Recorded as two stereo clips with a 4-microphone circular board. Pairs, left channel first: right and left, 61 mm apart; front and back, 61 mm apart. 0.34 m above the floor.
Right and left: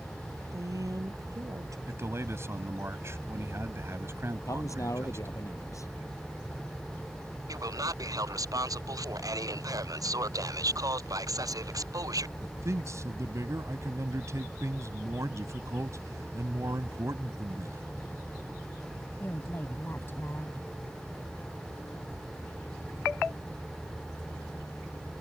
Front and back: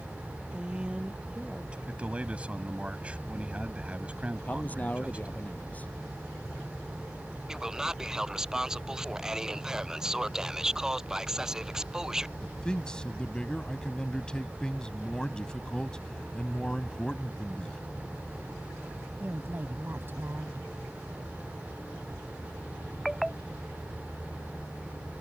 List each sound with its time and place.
0.5 s a woman speaking: 110° left
1.9 s a man speaking: 115° left
4.5 s a man speaking: 60° right
7.5 s a man speaking: 100° left
12.4 s a man speaking: 75° left
19.2 s a woman speaking: 135° right